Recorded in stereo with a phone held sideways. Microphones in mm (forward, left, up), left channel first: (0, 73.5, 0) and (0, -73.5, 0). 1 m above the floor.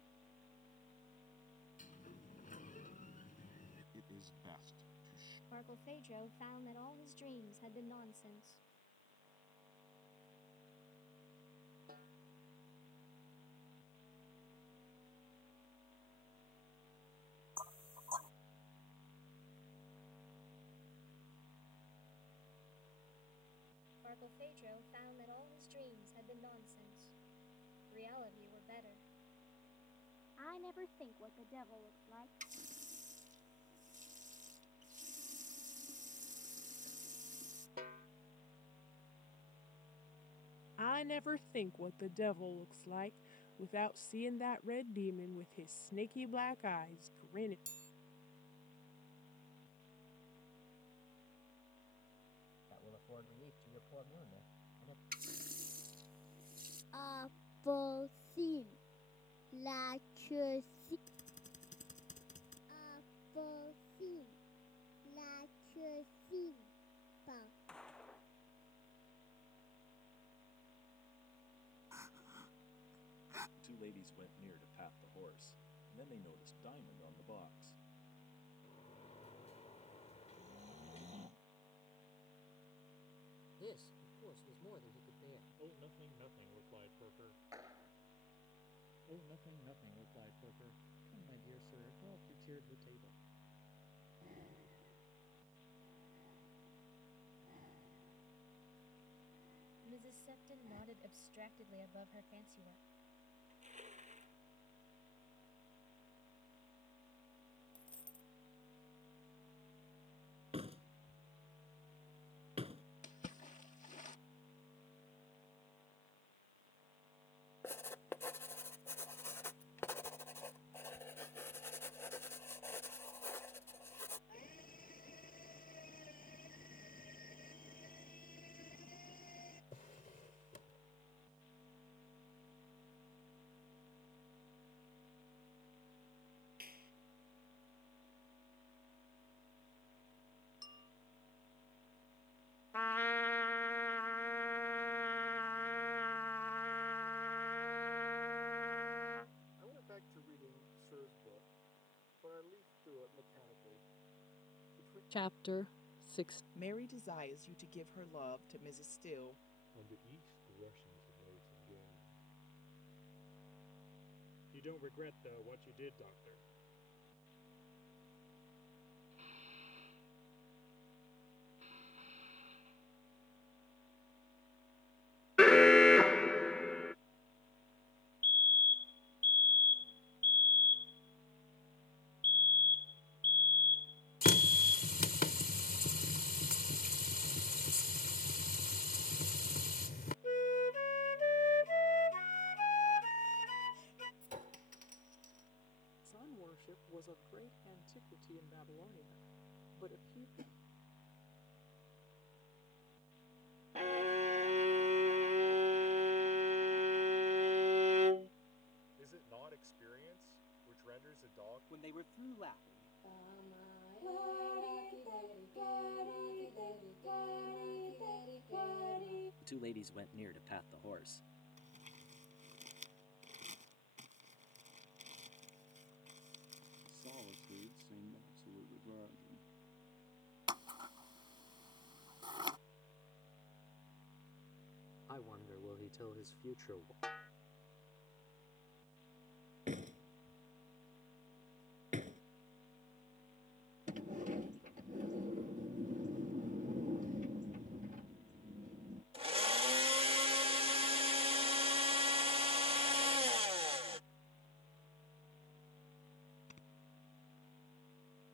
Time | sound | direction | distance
1.8 | a sliding door | 60° left (ahead or behind) | ?
3.9 | a man speaking | 30° right (ahead or behind) | ?
5.5 | a woman speaking | 55° left (ahead or behind) | ?
11.9 | a snare drum | 90° right | ?
17.6 | knocking | 35° right (ahead or behind) | ?
24.0 | a woman speaking | 80° right | ?
30.4 | a woman speaking | 10° left (ahead or behind) | ?
32.4 | a running tap | 60° right (ahead or behind) | ?
37.8 | a snare drum | 85° right | ?
40.8 | a woman speaking | 65° left (ahead or behind) | ?
47.7 | a chime | 65° right (ahead or behind) | ?
52.7 | a man speaking | 40° left (ahead or behind) | ?
55.1 | a running tap | 80° right | ?
56.9 | singing | 20° left (ahead or behind) | ?
61.1 | typing on a keyboard | 55° left (ahead or behind) | ?
62.7 | singing | 75° left (ahead or behind) | ?
67.7 | a gunshot | 5° left (ahead or behind) | ?
71.9 | crying | 20° right (ahead or behind) | ?
73.6 | a man speaking | 65° left (ahead or behind) | ?
78.6 | a sliding door | 50° left (ahead or behind) | ?
80.3 | snoring | 55° right (ahead or behind) | ?
83.6 | a man speaking | 35° left (ahead or behind) | ?
85.6 | a man speaking | 45° right (ahead or behind) | ?
87.5 | a clap | 25° right (ahead or behind) | ?
89.1 | a man speaking | 25° right (ahead or behind) | ?
94.2 | breathing | 65° right (ahead or behind) | ?
99.8 | a woman speaking | 65° right (ahead or behind) | ?
103.5 | crushing | 55° right (ahead or behind) | ?
107.8 | a dropped coin | 10° left (ahead or behind) | ?
110.5 | a door slam | 40° right (ahead or behind) | ?
113.0 | a splash | 60° left (ahead or behind) | ?
117.6 | writing | 15° left (ahead or behind) | ?
124.3 | a scream | 75° left (ahead or behind) | ?
129.7 | a drawer | 65° left (ahead or behind) | ?
136.6 | a clap | 85° right | ?
140.6 | a bell | 30° right (ahead or behind) | ?
142.7 | a trumpet | 15° left (ahead or behind) | ?
149.6 | a man speaking | 20° right (ahead or behind) | ?
155.1 | a woman speaking | 35° left (ahead or behind) | ?
156.6 | a woman speaking | 55° left (ahead or behind) | ?
159.7 | a man speaking | 75° right (ahead or behind) | ?
164.5 | a man speaking | 70° left (ahead or behind) | ?
169.1 | dishes clattering | 50° right (ahead or behind) | ?
175.4 | an alarm | 5° left (ahead or behind) | ?
178.2 | a fire alarm | 15° left (ahead or behind) | ?
184.2 | a running tap | 85° left | ?
190.2 | a flute | 60° left (ahead or behind) | ?
194.2 | a clink | 60° right (ahead or behind) | ?
196.1 | a woman speaking | 35° left (ahead or behind) | ?
200.4 | a whoosh | 85° right | ?
203.8 | a violin | 50° right (ahead or behind) | ?
209.0 | a man speaking | 20° right (ahead or behind) | ?
211.7 | a man speaking | 45° left (ahead or behind) | ?
213.0 | singing | 75° left (ahead or behind) | ?
219.4 | a man speaking | 85° left | ?
221.6 | crumpling | 55° right (ahead or behind) | ?
226.8 | a man speaking | 80° right | ?
230.5 | scissors | 35° right (ahead or behind) | ?
235.1 | a man speaking | 25° left (ahead or behind) | ?
237.0 | a snare drum | 5° left (ahead or behind) | ?
239.7 | a door slam | 55° right (ahead or behind) | ?
243.9 | a sliding door | 60° right (ahead or behind) | ?
249.1 | a blender | 40° right (ahead or behind) | ?
256.5 | snoring | 55° left (ahead or behind) | ?